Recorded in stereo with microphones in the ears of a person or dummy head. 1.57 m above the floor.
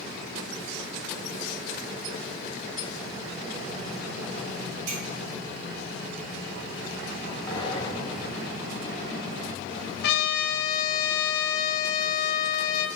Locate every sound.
4.9 s a clink: 60° right (ahead or behind), 1.4 m
7.5 s a sliding door: 25° left (ahead or behind), 1.4 m
10.0 s a trumpet: 60° left (ahead or behind), 0.6 m